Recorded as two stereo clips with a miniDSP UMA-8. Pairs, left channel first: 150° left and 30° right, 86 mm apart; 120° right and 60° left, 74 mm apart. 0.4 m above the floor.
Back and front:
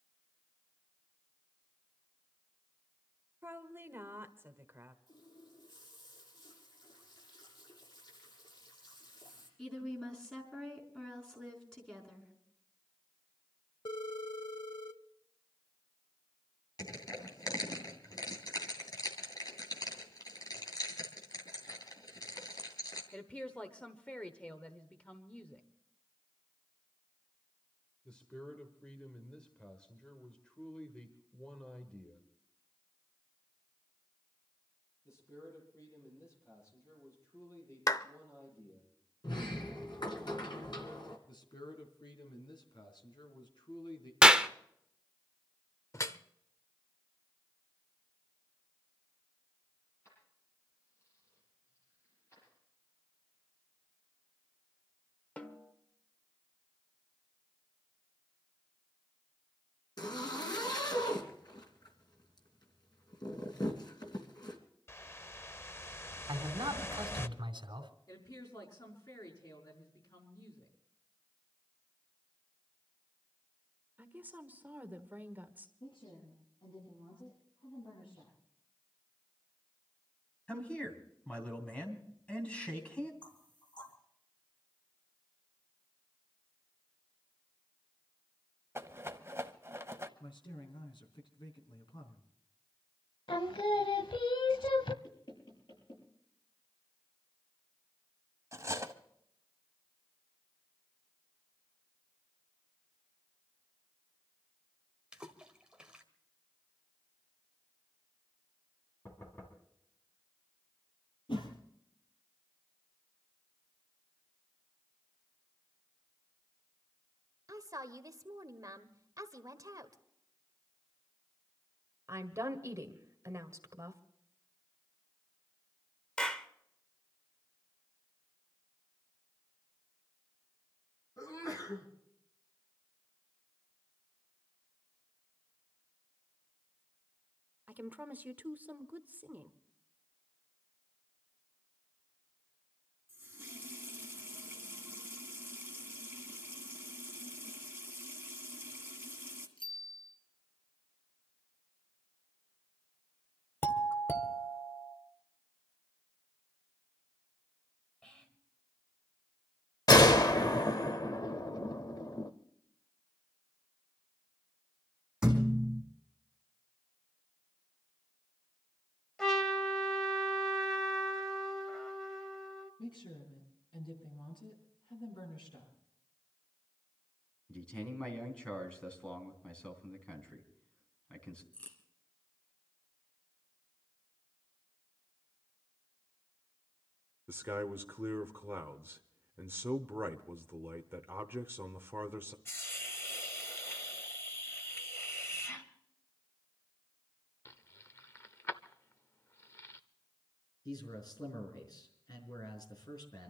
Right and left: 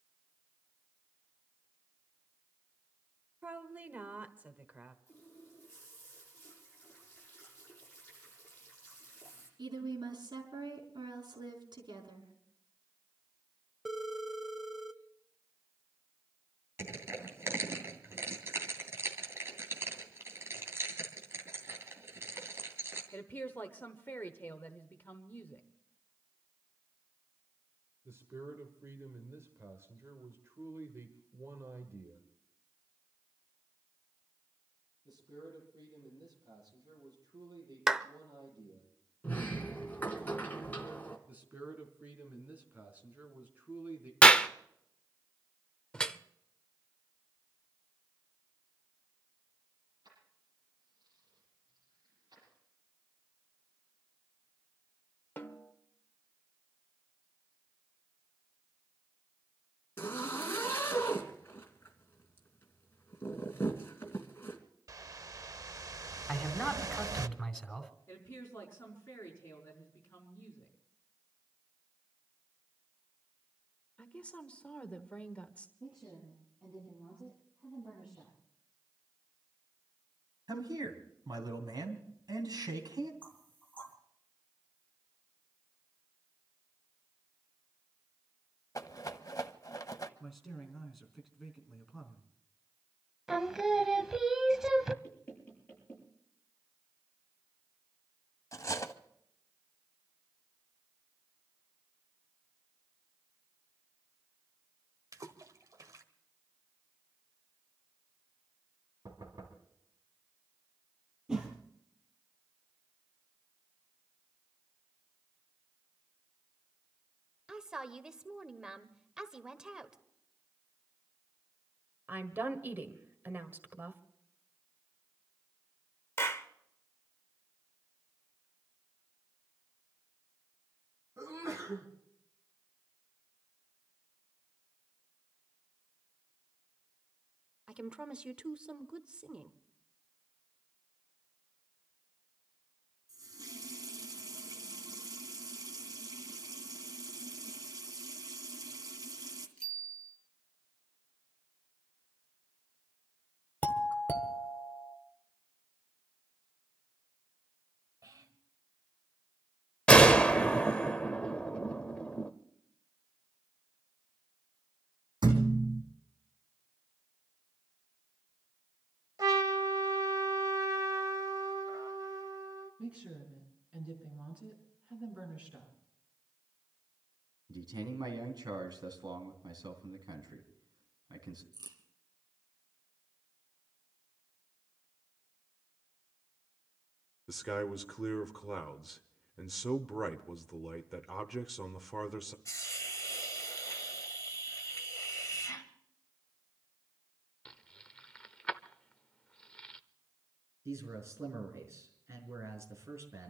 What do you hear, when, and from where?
3.4 s a woman speaking: 10° left, 1.5 m
5.1 s a running tap: 170° left, 9 m
9.6 s a woman speaking: 70° left, 5 m
13.8 s a phone ringing: 150° left, 0.9 m
16.8 s crushing: 115° left, 3 m
23.1 s a woman speaking: 150° right, 1.0 m
28.1 s a man speaking: 75° left, 1.7 m
35.0 s a man speaking: 90° left, 8.5 m
37.9 s a clap: 140° left, 0.8 m
39.2 s a sliding door: 175° left, 2.5 m
41.3 s a man speaking: 125° left, 4 m
44.2 s a clap: 85° right, 0.6 m
45.9 s dripping: 170° left, 0.7 m
50.0 s keys jangling: 95° left, 7.5 m
55.4 s a snare drum: 150° right, 1.2 m
60.0 s a zipper: straight behind, 2.5 m
64.9 s a whoosh: 90° left, 0.5 m
66.3 s a man speaking: 30° right, 2.5 m
68.1 s a woman speaking: straight behind, 5 m
74.0 s a woman speaking: 65° right, 1.5 m
75.8 s a woman speaking: 135° left, 8.5 m
80.5 s a man speaking: 75° left, 3.5 m
83.2 s knocking: 175° left, 3.5 m
88.8 s a rattle: 85° right, 1.0 m
90.2 s a man speaking: 150° left, 4 m
93.3 s singing: 145° left, 0.9 m
95.0 s knocking: 170° left, 8 m
98.5 s cutlery clinking: 80° right, 1.2 m
105.1 s a splash: 45° left, 1.5 m
109.0 s knocking: 90° left, 3.5 m
111.3 s a whoosh: 140° left, 3.5 m
117.5 s a woman speaking: 15° right, 1.3 m
122.1 s a woman speaking: 10° left, 1.8 m
126.2 s a clap: 135° right, 1.1 m
131.2 s a sneeze: 105° left, 4.5 m
137.7 s a woman speaking: straight ahead, 0.8 m
143.1 s a running tap: 35° left, 2.5 m
149.6 s a bicycle bell: 165° left, 5.5 m
153.6 s a doorbell: 165° right, 1.4 m
158.0 s whispering: 70° left, 2 m
159.9 s a gunshot: 170° left, 0.9 m
165.2 s a thud: 50° left, 4 m
169.2 s a trumpet: 65° left, 1.7 m
172.8 s a woman speaking: 135° left, 6 m
177.5 s a man speaking: 70° left, 3.5 m
181.5 s a crack: 75° left, 2.5 m
187.3 s a man speaking: 30° right, 0.9 m
192.4 s a hiss: 155° right, 1.6 m
197.4 s keys jangling: 175° left, 0.7 m
200.7 s a man speaking: 110° left, 5 m